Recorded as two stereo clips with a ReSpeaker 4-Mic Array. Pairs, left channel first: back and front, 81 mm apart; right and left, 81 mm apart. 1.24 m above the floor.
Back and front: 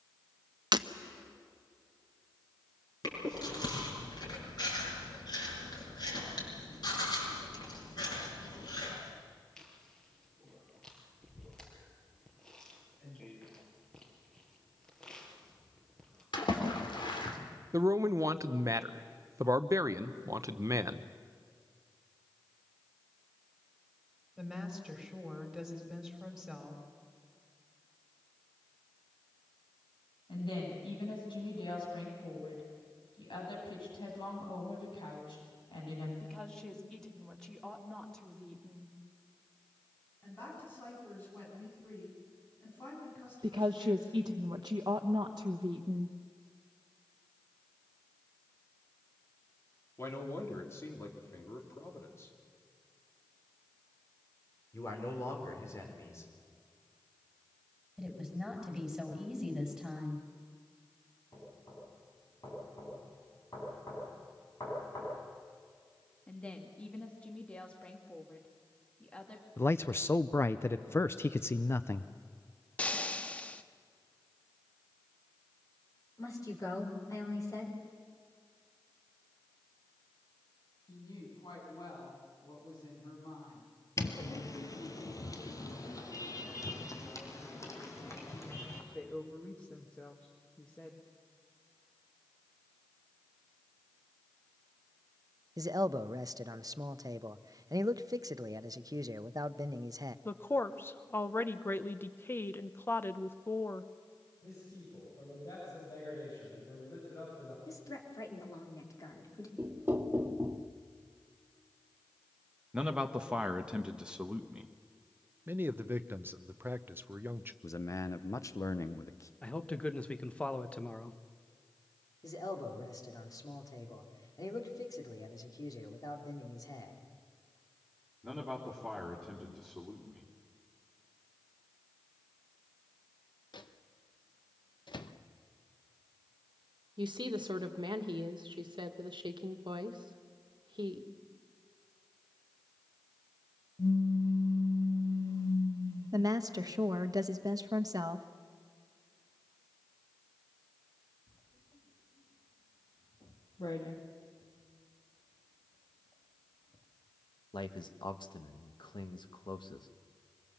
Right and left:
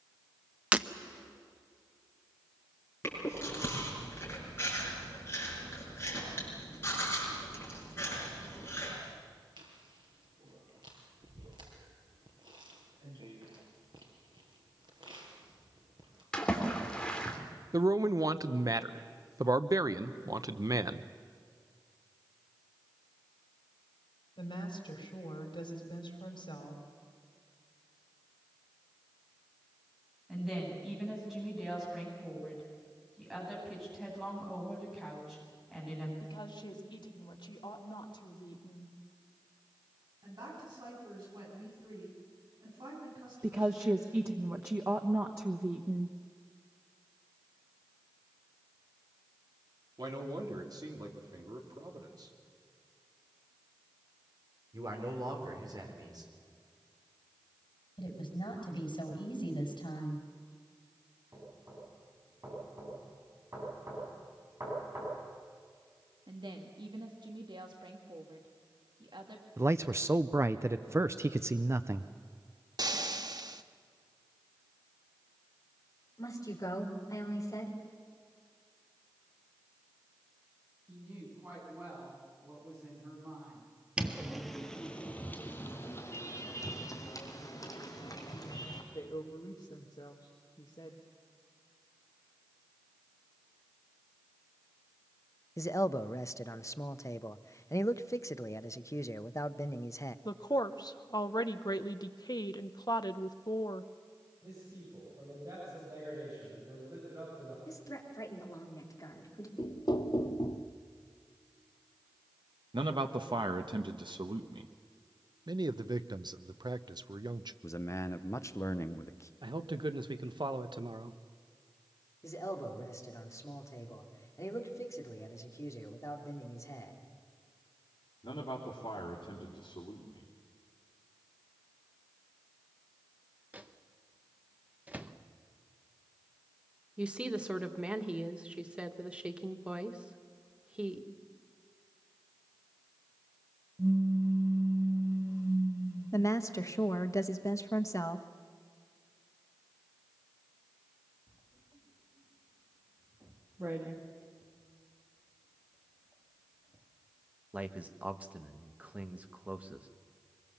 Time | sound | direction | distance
0.7 | breaking glass | 15° left | 0.7 m
3.0 | chewing | 150° right | 6.5 m
9.6 | chewing | 100° left | 4 m
16.3 | a splash | 170° right | 3 m
17.7 | a man speaking | 50° left | 0.8 m
24.4 | a woman speaking | 90° right | 4.5 m
30.3 | a woman speaking | 175° left | 9.5 m
36.2 | a woman speaking | 95° right | 3 m
40.2 | a woman speaking | 115° left | 9.5 m
43.4 | a woman speaking | 30° left | 1.2 m
50.0 | a man speaking | 125° left | 3 m
54.7 | a man speaking | 125° left | 4 m
58.0 | a woman speaking | 90° right | 5.5 m
61.3 | knocking | 140° left | 8.5 m
66.3 | a woman speaking | 105° left | 2 m
69.6 | a man speaking | 135° left | 0.6 m
72.8 | frying | 110° left | 1.0 m
76.2 | a woman speaking | 135° right | 4.5 m
80.9 | a woman speaking | 150° left | 9.5 m
84.0 | footsteps | 160° left | 1.5 m
88.9 | a woman speaking | 110° right | 2 m
95.6 | a man speaking | 40° right | 0.8 m
100.2 | a woman speaking | 120° right | 1.0 m
104.4 | a man speaking | 135° left | 8 m
107.7 | a woman speaking | 135° right | 3.5 m
109.6 | knocking | 65° right | 1.0 m
112.7 | a man speaking | 80° left | 0.9 m
115.5 | a man speaking | 60° left | 0.8 m
117.6 | a man speaking | 140° right | 0.8 m
119.4 | a man speaking | 105° left | 1.0 m
122.2 | a man speaking | 140° right | 3 m
128.2 | a man speaking | 90° right | 3 m
133.5 | a microwave | 160° left | 0.9 m
137.0 | a woman speaking | 15° left | 1.5 m
143.8 | a pop | 140° left | 2 m
146.1 | a woman speaking | 40° right | 1.1 m
151.3 | writing | 150° left | 2 m
157.5 | a man speaking | 160° left | 1.1 m